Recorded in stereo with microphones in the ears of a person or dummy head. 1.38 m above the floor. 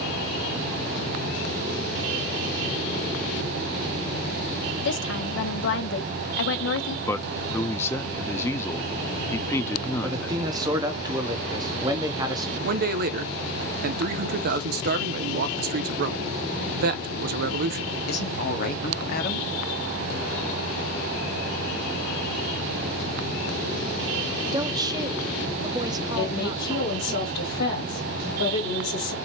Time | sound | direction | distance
4.8 | a woman speaking | 75° left (ahead or behind) | 0.7 m
7.1 | a man speaking | 20° left (ahead or behind) | 0.6 m
10.0 | a man speaking | 20° right (ahead or behind) | 0.9 m
12.6 | a man speaking | 50° right (ahead or behind) | 0.5 m
18.1 | a man speaking | 50° left (ahead or behind) | 1.1 m
24.5 | a woman speaking | 20° right (ahead or behind) | 0.6 m
26.1 | a woman speaking | 80° left | 3 m